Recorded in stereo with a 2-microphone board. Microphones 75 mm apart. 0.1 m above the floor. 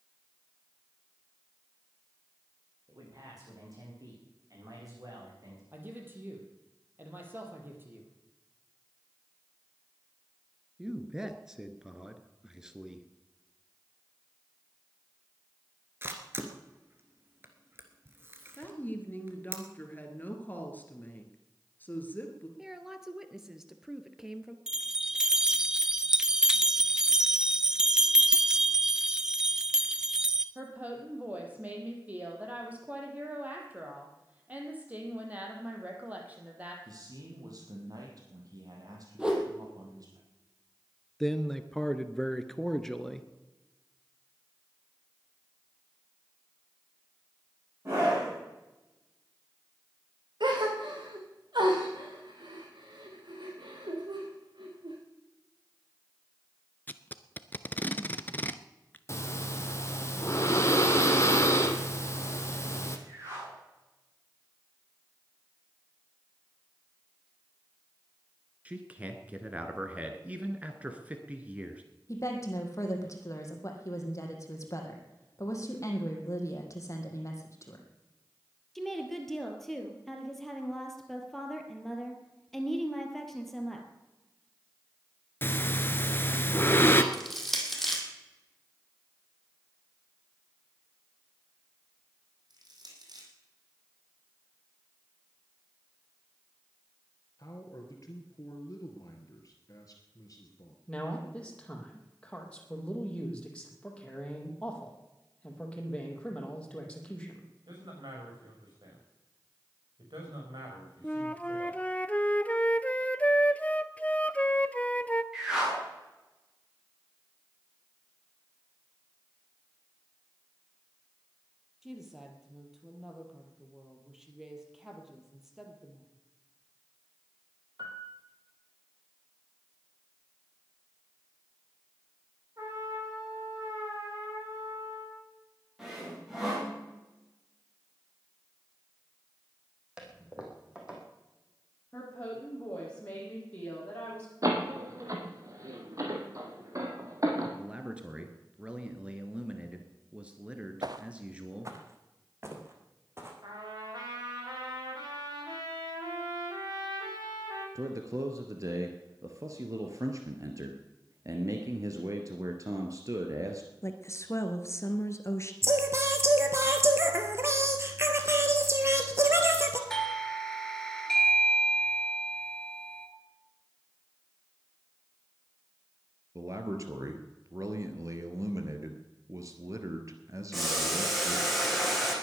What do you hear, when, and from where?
2.9 s a man speaking: 55° right (ahead or behind), 7 m
5.7 s a man speaking: 25° right (ahead or behind), 3.5 m
10.8 s a man speaking: 10° right (ahead or behind), 1.5 m
16.0 s a camera shutter: 30° right (ahead or behind), 1.9 m
18.6 s a woman speaking: 25° left (ahead or behind), 2 m
22.6 s a woman speaking: 5° right (ahead or behind), 1.5 m
24.7 s a bell: 10° right (ahead or behind), 0.7 m
30.6 s a woman speaking: 20° right (ahead or behind), 3.5 m
36.9 s a man speaking: 55° right (ahead or behind), 4 m
39.2 s a whoosh: 10° right (ahead or behind), 3.5 m
41.2 s a man speaking: 5° left (ahead or behind), 1.2 m
47.9 s a scream: 40° right (ahead or behind), 8.5 m
50.4 s a gasp: 75° right (ahead or behind), 4 m
56.9 s tape being pulled: 25° left (ahead or behind), 0.7 m
59.1 s breathing: 40° left (ahead or behind), 1.7 m
63.1 s a whoosh: 40° right (ahead or behind), 8 m
68.7 s a man speaking: 20° right (ahead or behind), 1.7 m
72.1 s a woman speaking: 45° left (ahead or behind), 3.5 m
78.8 s a woman speaking: 5° left (ahead or behind), 2.5 m
85.4 s breathing: 30° left (ahead or behind), 1.2 m
87.1 s crushing: 5° left (ahead or behind), 3.5 m
92.5 s crushing: 60° right (ahead or behind), 4.5 m
97.4 s a man speaking: 50° left (ahead or behind), 2.5 m
100.9 s a man speaking: 15° left (ahead or behind), 4 m
107.7 s a man speaking: 75° right (ahead or behind), 8 m
111.0 s a flute: 20° left (ahead or behind), 0.6 m
115.3 s a whoosh: 5° right (ahead or behind), 8 m
121.8 s a woman speaking: 5° right (ahead or behind), 3.5 m
127.8 s a piano: 65° right (ahead or behind), 3 m
132.6 s a trumpet: 50° right (ahead or behind), 7.5 m
135.8 s sawing: 5° right (ahead or behind), 8.5 m
140.0 s a toilet flushing: 15° right (ahead or behind), 3.5 m
141.9 s a woman speaking: 20° left (ahead or behind), 5 m
144.4 s a door slam: 45° right (ahead or behind), 2.5 m
147.6 s a man speaking: 15° right (ahead or behind), 1.7 m
150.8 s footsteps: 60° right (ahead or behind), 1.2 m; by 153.3 s 35° right (ahead or behind), 4.5 m
153.4 s a trumpet: 65° right (ahead or behind), 6 m
157.8 s a man speaking: 45° right (ahead or behind), 1.6 m
163.8 s a woman speaking: 40° left (ahead or behind), 1.6 m
165.6 s singing: 35° right (ahead or behind), 1.7 m
169.9 s a doorbell: 10° left (ahead or behind), 1.7 m
176.3 s a man speaking: 45° right (ahead or behind), 2.0 m
180.5 s boiling: centre (ahead or behind), 5 m